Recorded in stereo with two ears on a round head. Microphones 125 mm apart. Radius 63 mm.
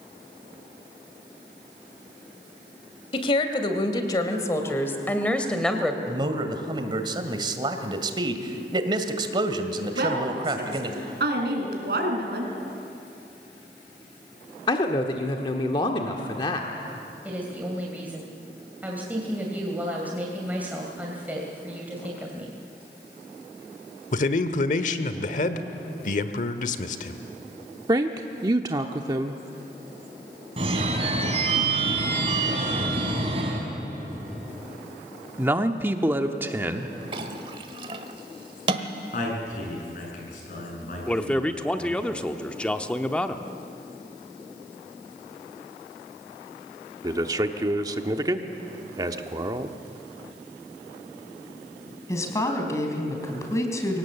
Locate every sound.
3.1 s a woman speaking: 40° left (ahead or behind), 2.5 m; by 6.0 s centre (ahead or behind), 2 m
6.1 s a man speaking: 35° right (ahead or behind), 2 m
9.9 s a woman speaking: 80° right, 5 m
14.7 s a man speaking: 35° left (ahead or behind), 1.3 m
17.2 s a woman speaking: 15° right (ahead or behind), 2.5 m
24.1 s a man speaking: 60° left (ahead or behind), 1.3 m
27.9 s a woman speaking: 25° right (ahead or behind), 0.8 m
30.6 s a phone ringing: 45° right (ahead or behind), 3 m
35.4 s a man speaking: 15° right (ahead or behind), 1.0 m
37.1 s a clink: 35° right (ahead or behind), 1.2 m
39.1 s a man speaking: 65° left (ahead or behind), 7.5 m
41.1 s a man speaking: 10° left (ahead or behind), 0.9 m
47.0 s a man speaking: 25° right (ahead or behind), 1.0 m
52.1 s a woman speaking: 20° left (ahead or behind), 3.5 m